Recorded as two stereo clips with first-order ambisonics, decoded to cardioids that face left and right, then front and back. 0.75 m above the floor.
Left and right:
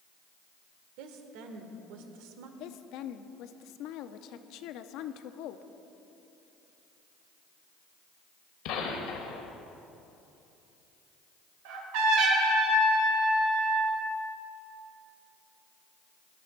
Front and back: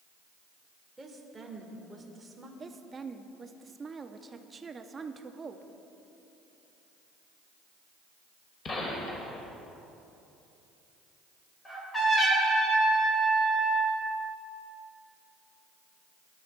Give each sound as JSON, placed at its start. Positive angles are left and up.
{"t": 1.0, "sound": "a woman speaking", "azimuth_deg": -100, "distance_m": 1.8}
{"t": 2.6, "sound": "a woman speaking", "azimuth_deg": 110, "distance_m": 0.8}
{"t": 8.7, "sound": "a gunshot", "azimuth_deg": 60, "distance_m": 2.5}
{"t": 11.7, "sound": "a trumpet", "azimuth_deg": -85, "distance_m": 3.5}